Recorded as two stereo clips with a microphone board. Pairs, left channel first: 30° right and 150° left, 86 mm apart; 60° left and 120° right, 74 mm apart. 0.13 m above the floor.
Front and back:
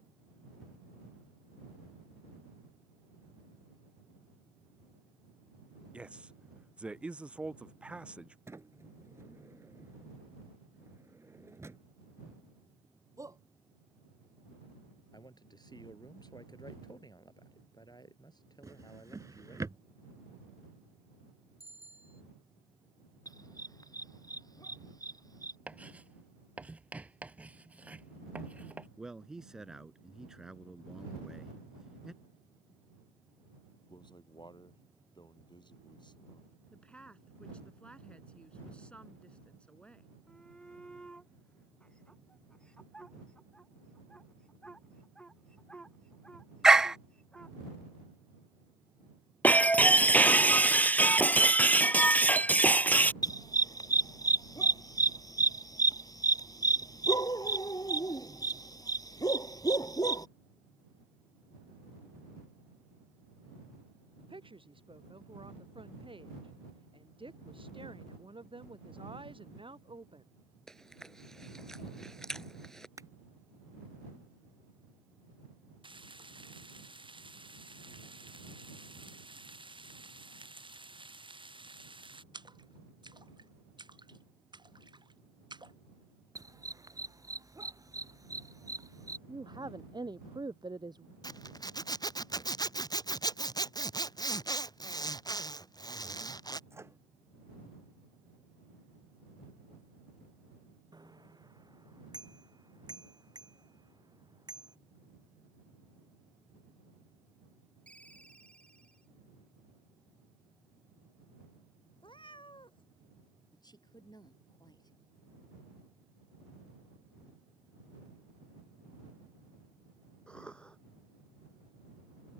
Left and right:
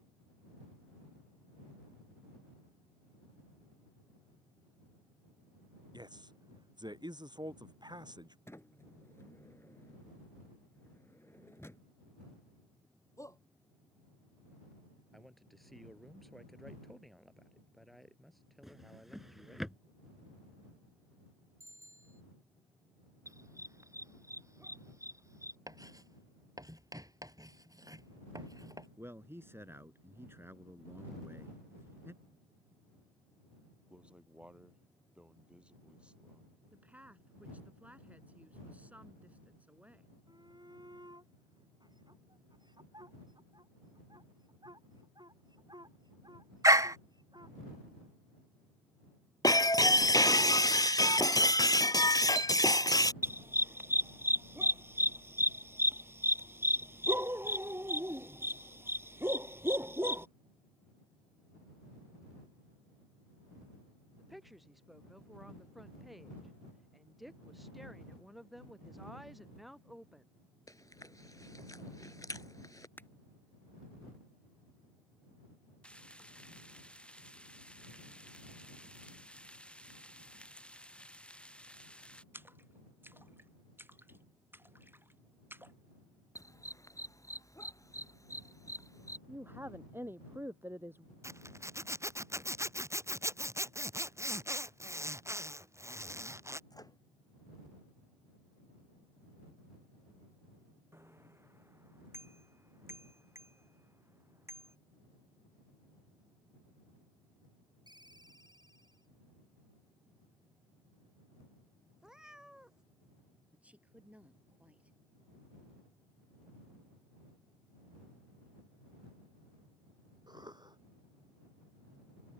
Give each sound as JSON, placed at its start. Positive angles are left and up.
{"t": 5.9, "sound": "a man speaking", "azimuth_deg": -130}
{"t": 8.5, "sound": "a sliding door", "azimuth_deg": 105}
{"t": 13.2, "sound": "a shout", "azimuth_deg": 105}
{"t": 15.1, "sound": "a man speaking", "azimuth_deg": -25}
{"t": 18.6, "sound": "a drawer", "azimuth_deg": 155}
{"t": 21.6, "sound": "a bicycle bell", "azimuth_deg": -75}
{"t": 23.2, "sound": "a dog barking", "azimuth_deg": -75}
{"t": 25.7, "sound": "writing", "azimuth_deg": -140}
{"t": 29.0, "sound": "a man speaking", "azimuth_deg": -130}
{"t": 33.9, "sound": "a man speaking", "azimuth_deg": -45}
{"t": 36.7, "sound": "a woman speaking", "azimuth_deg": -85}
{"t": 40.3, "sound": "a shout", "azimuth_deg": -110}
{"t": 46.6, "sound": "a dog barking", "azimuth_deg": -130}
{"t": 49.4, "sound": "breaking glass", "azimuth_deg": 40}
{"t": 53.2, "sound": "a dog barking", "azimuth_deg": -65}
{"t": 64.2, "sound": "a woman speaking", "azimuth_deg": 150}
{"t": 70.7, "sound": "chewing", "azimuth_deg": 55}
{"t": 73.0, "sound": "crushing", "azimuth_deg": 115}
{"t": 75.8, "sound": "frying", "azimuth_deg": 135}
{"t": 82.3, "sound": "a splash", "azimuth_deg": 180}
{"t": 86.3, "sound": "a dog barking", "azimuth_deg": 105}
{"t": 89.3, "sound": "a woman speaking", "azimuth_deg": 180}
{"t": 91.2, "sound": "a zipper", "azimuth_deg": -70}
{"t": 96.7, "sound": "a microwave", "azimuth_deg": 90}
{"t": 100.9, "sound": "a bicycle bell", "azimuth_deg": -175}
{"t": 107.9, "sound": "a ringtone", "azimuth_deg": -105}
{"t": 112.0, "sound": "a cat meowing", "azimuth_deg": -40}
{"t": 113.5, "sound": "a woman speaking", "azimuth_deg": -50}
{"t": 120.3, "sound": "a cough", "azimuth_deg": -110}